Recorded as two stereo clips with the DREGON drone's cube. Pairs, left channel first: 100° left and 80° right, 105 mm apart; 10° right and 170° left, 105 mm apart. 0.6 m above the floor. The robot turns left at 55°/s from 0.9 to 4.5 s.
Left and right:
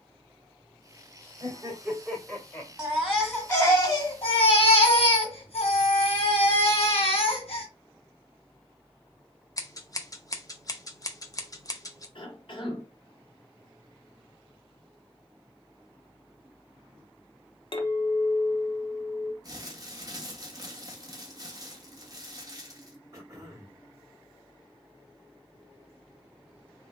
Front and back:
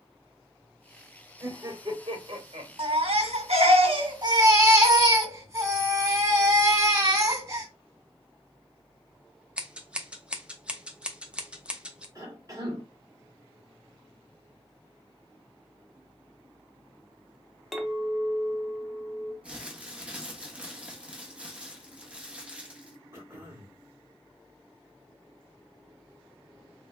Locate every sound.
1.4 s laughter: 125° right, 1.7 m; by 2.7 s 160° left, 1.7 m
2.8 s a baby crying: 155° right, 1.9 m; by 7.7 s 110° left, 1.9 m
9.6 s scissors: 95° left, 0.7 m
12.2 s a cough: 115° left, 1.9 m
17.7 s a clink: 80° left, 0.8 m
19.4 s crumpling: 115° right, 1.2 m
23.1 s throat clearing: 135° right, 1.5 m